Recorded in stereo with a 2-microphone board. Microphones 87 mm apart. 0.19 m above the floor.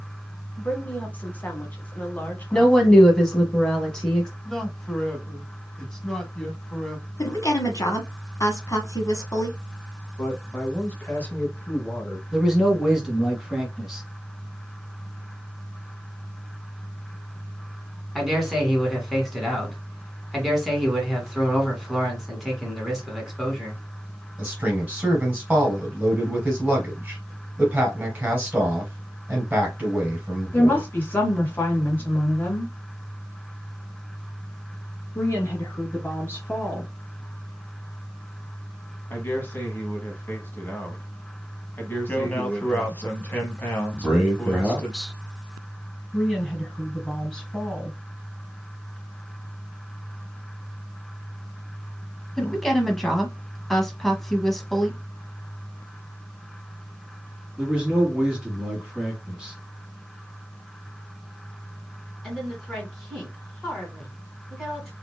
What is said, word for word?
Bring me up some sandwiches in a large glass. No one knew of his liberality. Not forever. It's not yet forever. Could we get him a job? Asked Patsy wistfully. But by once passing it through water, there was no wisdom like frankness. I dare say he would have faced it out. I dare say he would have thrown over Florence and taken the risk of exposure. A string of servants followed, loaded with his luggage. The Patna cast off and backed away from the There door. Must be some refinement among them. Brian had heard the bombs fall. I dare say he would have faced it out. I dare Go say now he throughout them ten pounds. Brave, perhaps. Brian had heard the bombs fall. Could we get him a job? Asked Patsy wistfully. There was no wisdom like frankness. And then the thread kinked horribly. We got all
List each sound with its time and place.
0.6 s a woman speaking: 20° left (ahead or behind), 1.2 m
2.5 s a woman speaking: 10° left (ahead or behind), 1.0 m
4.5 s a man speaking: 10° left (ahead or behind), 1.0 m
7.2 s a woman speaking: 40° left (ahead or behind), 1.2 m
10.2 s a man speaking: 20° left (ahead or behind), 1.2 m
12.3 s a man speaking: 5° right (ahead or behind), 1.4 m
18.1 s a man speaking: centre (ahead or behind), 1.9 m
24.4 s a man speaking: 15° right (ahead or behind), 1.6 m
30.5 s a woman speaking: 25° left (ahead or behind), 2.5 m
35.1 s a woman speaking: 25° left (ahead or behind), 1.7 m
39.1 s a man speaking: 25° left (ahead or behind), 1.3 m
42.1 s a man speaking: 15° left (ahead or behind), 1.1 m
43.9 s a man speaking: centre (ahead or behind), 1.1 m
46.1 s a woman speaking: 10° left (ahead or behind), 2.5 m
52.4 s a woman speaking: 5° left (ahead or behind), 1.0 m
57.6 s a man speaking: 10° right (ahead or behind), 2.0 m
62.2 s a woman speaking: centre (ahead or behind), 1.9 m